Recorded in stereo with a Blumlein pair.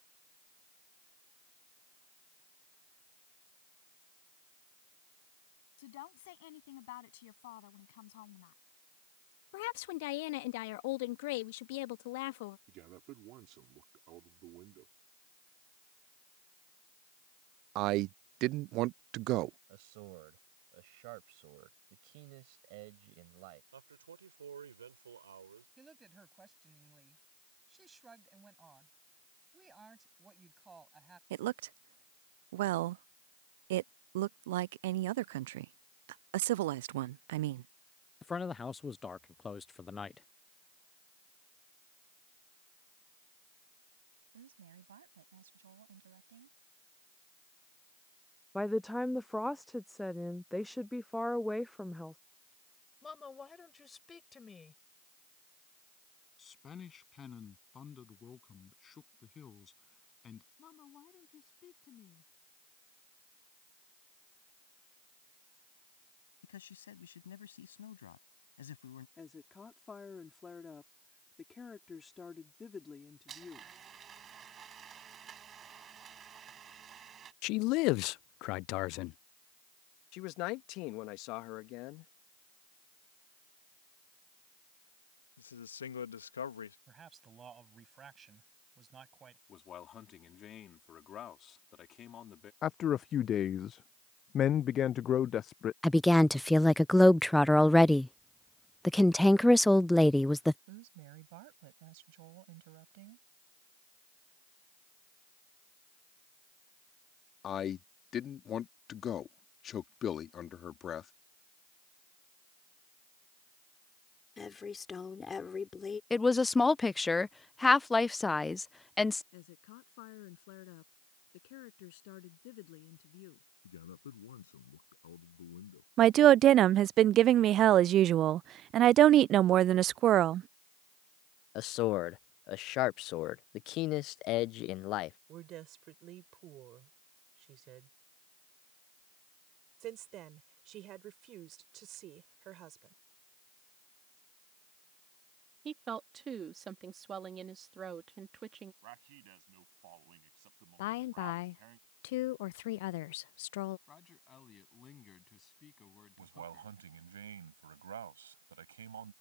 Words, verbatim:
So don't say anything about it to your father when he comes home tonight. Perhaps when Diana and I are old and gray, we should be able to laugh over. He got up at once and looked out of the window. I didn't want to go. A sword. A sharp sword. The keenest edge in life. After twenty-four eventful hours... He looked at her questioningly. She shrugged and went on. We aren't what you'd call a happy... It looked... well, it looked like any other country. A civilized one, I mean. The front of the house was dark and closed for the night. Where's Mary Bartlett? Asked Joel, interrupting. By the time the frost had set in, they should be far away from health. Mama, why don't you speak to me? Spanish cannon thundered welcome that shook the hills, and Mama, why don't you speak to me? Because she said we should never see Snowdrop, as if we were... As it caught fire and flared up, the characters started vividly into view. She lives, cried Tarzan. She was nineteen when I saw her again. This is a singular discovery. Perhaps the law of refraction was not quite... It was while hunting in vain for a grouse that I came on the... After a few days... men began to grow desperate. I began to feel like a globetrotter already. The cantankerous old lady was the... Who's Mary Bartlett? Asked Joel, interrupting. I didn't want to go, choked Billy under her breath. Every stone, every blade. It was a small picture, half life-size, and... As it caught fire and flared up, the characters started vividly into view. He got up at once and looked out of the window. My duodenum has been giving me hell as usual, and I don't eat no more than a squirrel. A sword. A sharp sword. The keenest edge in life. We're desperately poor, she said. Since then, she had refused to see her husband. He felt, too, something swelling in his throat and twitching. Rakeen has no following except the... By and by, two or three others strolled. Roger Elliot lingered to speak a word. It was while hunting in vain for a grouse that I came on...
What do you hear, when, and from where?
5.8 s a woman speaking: 55° left
9.5 s a woman speaking: 50° left
12.7 s a man speaking: 40° right
17.8 s a man speaking: 40° right
19.7 s a man speaking: 45° right
23.7 s a man speaking: 70° right
25.8 s a woman speaking: 15° right
31.3 s a woman speaking: 55° right
38.2 s a man speaking: 15° left
44.3 s a woman speaking: 65° right
48.5 s a woman speaking: straight ahead
53.0 s a woman speaking: 15° left
56.4 s a man speaking: 20° left
60.6 s a woman speaking: 30° left
66.4 s a man speaking: 65° left
69.2 s a woman speaking: 15° left
73.3 s a blender: 25° right
77.4 s a man speaking: 40° left
80.1 s a man speaking: 40° left
85.4 s a man speaking: 70° left
86.9 s a man speaking: 20° right
89.5 s a man speaking: 30° left
92.6 s a man speaking: 25° left
95.8 s a woman speaking: straight ahead
100.7 s a woman speaking: 50° right
107.4 s a man speaking: 25° left
114.4 s a woman speaking: 15° left
116.1 s a woman speaking: 10° left
119.3 s a woman speaking: 50° left
123.6 s a man speaking: 65° left
126.0 s a woman speaking: 30° right
131.6 s a man speaking: 40° left
135.3 s a woman speaking: 35° right
139.8 s a woman speaking: 35° right
145.7 s a woman speaking: 20° right
148.8 s a man speaking: 50° right
150.8 s a woman speaking: 50° left
153.9 s a man speaking: 25° left
156.2 s a man speaking: 65° right